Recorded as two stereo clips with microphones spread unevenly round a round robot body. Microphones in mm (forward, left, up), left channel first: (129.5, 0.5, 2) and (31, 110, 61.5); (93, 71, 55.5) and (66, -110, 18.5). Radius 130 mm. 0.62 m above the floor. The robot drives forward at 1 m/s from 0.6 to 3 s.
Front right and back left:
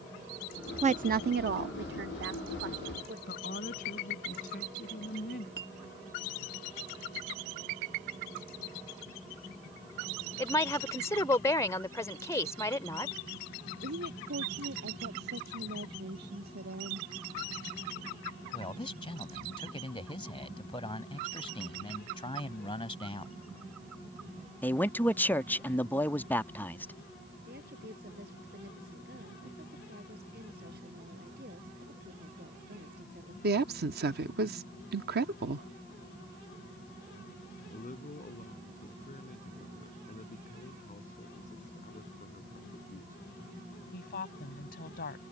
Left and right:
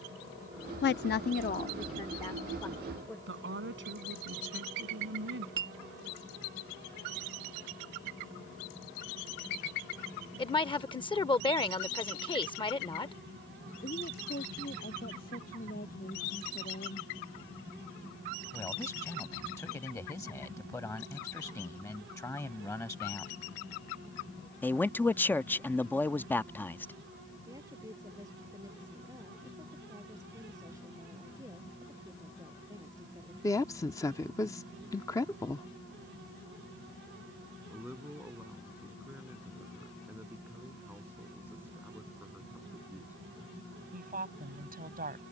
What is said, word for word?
Why, it's nothing at all. Return back to function. It might have a considerable bearing on the present case, might it not? Well, this gentleman took it into his head to put on extra steam and try and run us down. They went to a church and the boy was baptized. The absence of it was incredible. We fought them until dark.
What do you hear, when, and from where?
0.8 s a woman speaking: 75° left; by 3.2 s 165° left
3.3 s a woman speaking: 90° right
5.6 s a clink: 120° right
10.4 s a woman speaking: 15° left
13.8 s a woman speaking: 140° left
18.5 s a man speaking: 5° left
24.6 s a man speaking: 10° right
27.5 s a woman speaking: 175° right
33.4 s a woman speaking: 160° left
37.7 s a man speaking: 20° right
43.9 s a woman speaking: 60° right